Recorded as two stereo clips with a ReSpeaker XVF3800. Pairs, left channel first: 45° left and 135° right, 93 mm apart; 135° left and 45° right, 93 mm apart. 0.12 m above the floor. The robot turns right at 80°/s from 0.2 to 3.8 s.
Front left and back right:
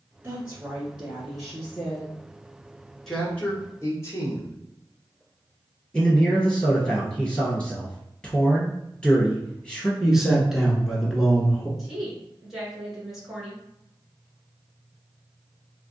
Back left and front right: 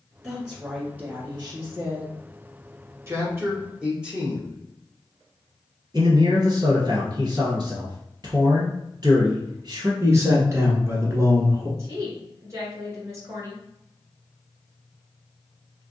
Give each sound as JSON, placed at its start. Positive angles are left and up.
{"t": 0.2, "sound": "a woman speaking", "azimuth_deg": -140, "distance_m": 1.1}
{"t": 3.1, "sound": "a man speaking", "azimuth_deg": -35, "distance_m": 1.5}
{"t": 5.9, "sound": "a man speaking", "azimuth_deg": -30, "distance_m": 2.0}
{"t": 10.0, "sound": "a man speaking", "azimuth_deg": -55, "distance_m": 1.4}
{"t": 11.8, "sound": "a woman speaking", "azimuth_deg": -45, "distance_m": 1.9}